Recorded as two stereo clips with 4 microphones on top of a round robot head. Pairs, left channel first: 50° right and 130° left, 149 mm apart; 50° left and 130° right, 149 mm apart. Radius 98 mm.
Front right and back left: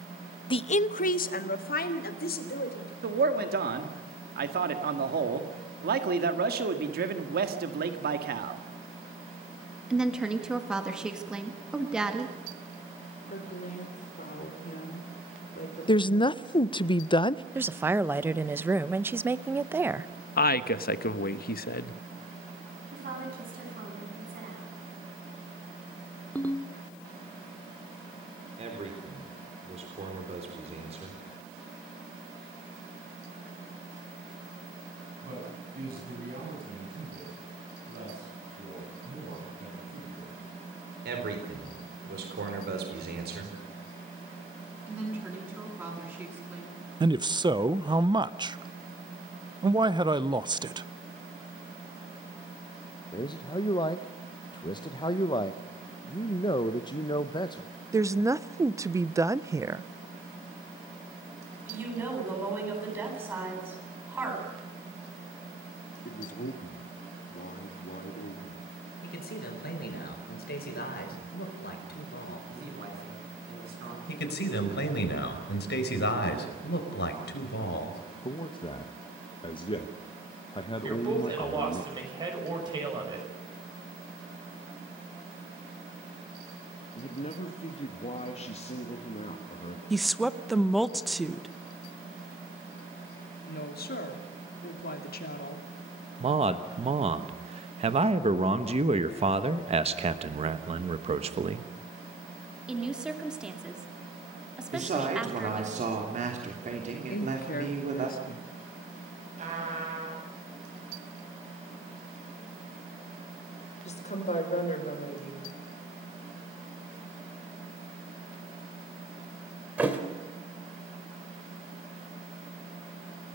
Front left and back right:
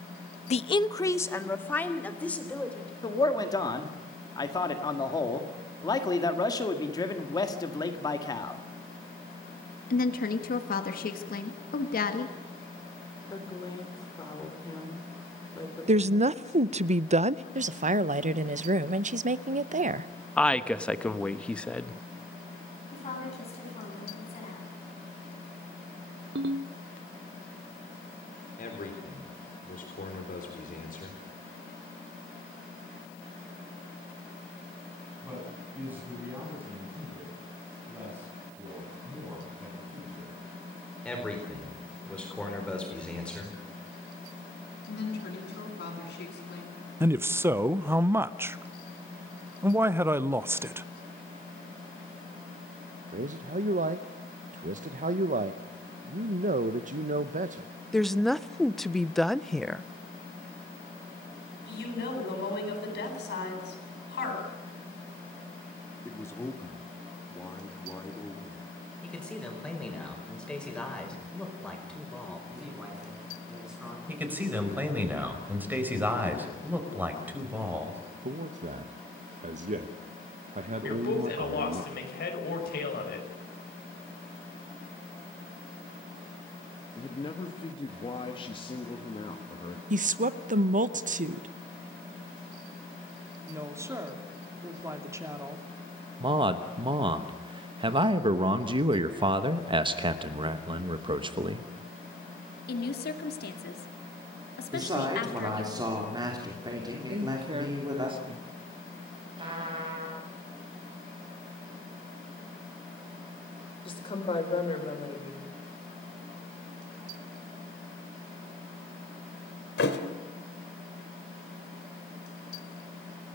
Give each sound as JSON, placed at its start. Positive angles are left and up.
{"t": 0.5, "sound": "a woman speaking", "azimuth_deg": 10, "distance_m": 0.6}
{"t": 3.0, "sound": "a man speaking", "azimuth_deg": 115, "distance_m": 1.8}
{"t": 9.9, "sound": "a woman speaking", "azimuth_deg": 45, "distance_m": 1.9}
{"t": 13.3, "sound": "a woman speaking", "azimuth_deg": -15, "distance_m": 3.5}
{"t": 15.9, "sound": "a woman speaking", "azimuth_deg": -100, "distance_m": 0.6}
{"t": 17.6, "sound": "a woman speaking", "azimuth_deg": -155, "distance_m": 0.8}
{"t": 20.4, "sound": "a woman speaking", "azimuth_deg": -30, "distance_m": 1.0}
{"t": 22.9, "sound": "a woman speaking", "azimuth_deg": 100, "distance_m": 10.0}
{"t": 26.4, "sound": "a ringtone", "azimuth_deg": -130, "distance_m": 0.9}
{"t": 28.6, "sound": "a man speaking", "azimuth_deg": 80, "distance_m": 3.5}
{"t": 35.2, "sound": "a man speaking", "azimuth_deg": 155, "distance_m": 7.0}
{"t": 41.0, "sound": "a man speaking", "azimuth_deg": 135, "distance_m": 4.5}
{"t": 44.9, "sound": "a woman speaking", "azimuth_deg": 50, "distance_m": 8.5}
{"t": 47.0, "sound": "a man speaking", "azimuth_deg": 165, "distance_m": 0.7}
{"t": 53.1, "sound": "a man speaking", "azimuth_deg": -110, "distance_m": 0.8}
{"t": 57.9, "sound": "a woman speaking", "azimuth_deg": 135, "distance_m": 0.7}
{"t": 61.7, "sound": "a woman speaking", "azimuth_deg": 55, "distance_m": 9.0}
{"t": 66.0, "sound": "a man speaking", "azimuth_deg": -20, "distance_m": 2.5}
{"t": 69.0, "sound": "a man speaking", "azimuth_deg": -35, "distance_m": 5.0}
{"t": 72.5, "sound": "a man speaking", "azimuth_deg": 145, "distance_m": 9.5}
{"t": 74.1, "sound": "a man speaking", "azimuth_deg": -50, "distance_m": 4.5}
{"t": 78.2, "sound": "a man speaking", "azimuth_deg": -105, "distance_m": 1.3}
{"t": 80.8, "sound": "a woman speaking", "azimuth_deg": 65, "distance_m": 6.0}
{"t": 87.0, "sound": "a man speaking", "azimuth_deg": -5, "distance_m": 1.6}
{"t": 89.9, "sound": "a woman speaking", "azimuth_deg": -140, "distance_m": 1.0}
{"t": 93.5, "sound": "a woman speaking", "azimuth_deg": -60, "distance_m": 3.0}
{"t": 96.2, "sound": "a man speaking", "azimuth_deg": 175, "distance_m": 1.1}
{"t": 102.7, "sound": "a woman speaking", "azimuth_deg": 45, "distance_m": 2.5}
{"t": 104.7, "sound": "a man speaking", "azimuth_deg": 165, "distance_m": 3.5}
{"t": 107.1, "sound": "a man speaking", "azimuth_deg": -75, "distance_m": 1.7}
{"t": 109.4, "sound": "a trumpet", "azimuth_deg": 175, "distance_m": 7.0}
{"t": 113.8, "sound": "a woman speaking", "azimuth_deg": -5, "distance_m": 4.5}
{"t": 119.8, "sound": "a thud", "azimuth_deg": 50, "distance_m": 2.5}